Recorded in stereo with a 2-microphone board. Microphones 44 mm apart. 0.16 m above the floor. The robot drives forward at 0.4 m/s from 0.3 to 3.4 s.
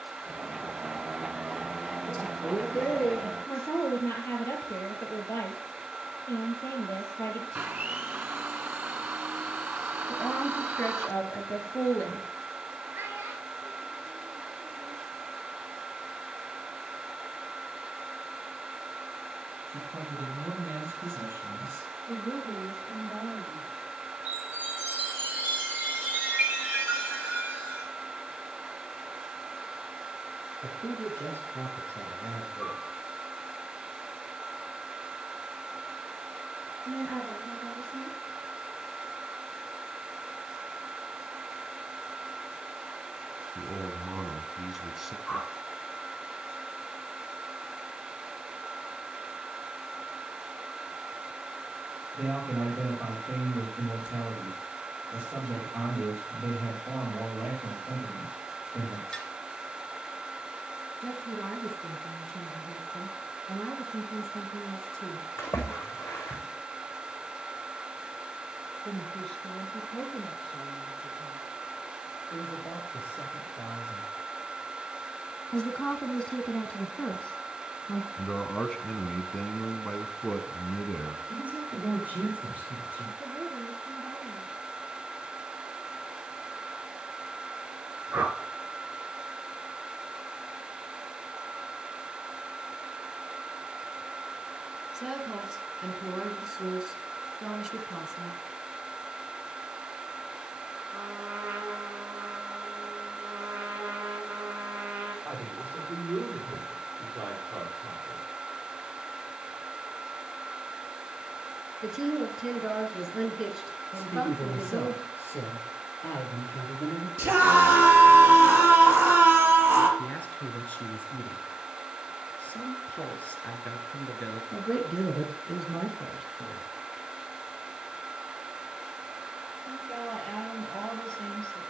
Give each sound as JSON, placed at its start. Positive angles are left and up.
{"t": 2.1, "sound": "a man speaking", "side_deg": 55, "distance_m": 3.0}
{"t": 3.5, "sound": "a woman speaking", "side_deg": 70, "distance_m": 3.0}
{"t": 7.5, "sound": "a blender", "side_deg": -40, "distance_m": 0.9}
{"t": 10.1, "sound": "a woman speaking", "side_deg": 60, "distance_m": 3.5}
{"t": 12.9, "sound": "a child speaking", "side_deg": -65, "distance_m": 2.5}
{"t": 19.7, "sound": "a man speaking", "side_deg": -55, "distance_m": 4.0}
{"t": 22.1, "sound": "a woman speaking", "side_deg": -5, "distance_m": 7.0}
{"t": 24.2, "sound": "a chime", "side_deg": -40, "distance_m": 6.0}
{"t": 30.6, "sound": "a man speaking", "side_deg": 40, "distance_m": 3.5}
{"t": 32.6, "sound": "a piano", "side_deg": 20, "distance_m": 4.5}
{"t": 36.9, "sound": "a woman speaking", "side_deg": -35, "distance_m": 6.5}
{"t": 43.5, "sound": "a man speaking", "side_deg": -5, "distance_m": 1.0}
{"t": 45.3, "sound": "a whoosh", "side_deg": 20, "distance_m": 1.5}
{"t": 52.1, "sound": "a man speaking", "side_deg": -25, "distance_m": 5.5}
{"t": 59.1, "sound": "dishes clattering", "side_deg": 20, "distance_m": 1.6}
{"t": 61.0, "sound": "a woman speaking", "side_deg": 15, "distance_m": 2.5}
{"t": 65.4, "sound": "a splash", "side_deg": 70, "distance_m": 4.5}
{"t": 68.8, "sound": "a woman speaking", "side_deg": 15, "distance_m": 2.5}
{"t": 72.3, "sound": "a man speaking", "side_deg": 65, "distance_m": 3.0}
{"t": 75.5, "sound": "a woman speaking", "side_deg": 25, "distance_m": 1.1}
{"t": 78.2, "sound": "a man speaking", "side_deg": 25, "distance_m": 1.0}
{"t": 81.3, "sound": "a woman speaking", "side_deg": -35, "distance_m": 7.5}
{"t": 83.2, "sound": "a woman speaking", "side_deg": -25, "distance_m": 2.0}
{"t": 88.1, "sound": "a whoosh", "side_deg": -60, "distance_m": 1.6}
{"t": 94.9, "sound": "a woman speaking", "side_deg": -10, "distance_m": 1.6}
{"t": 100.9, "sound": "a trumpet", "side_deg": -60, "distance_m": 2.5}
{"t": 105.2, "sound": "a man speaking", "side_deg": -35, "distance_m": 5.5}
{"t": 111.8, "sound": "a woman speaking", "side_deg": -15, "distance_m": 2.5}
{"t": 114.0, "sound": "a man speaking", "side_deg": 65, "distance_m": 3.0}
{"t": 117.2, "sound": "a scream", "side_deg": -40, "distance_m": 3.5}
{"t": 120.0, "sound": "a man speaking", "side_deg": 35, "distance_m": 1.8}
{"t": 124.5, "sound": "a man speaking", "side_deg": -5, "distance_m": 2.0}
{"t": 129.7, "sound": "a woman speaking", "side_deg": 25, "distance_m": 4.0}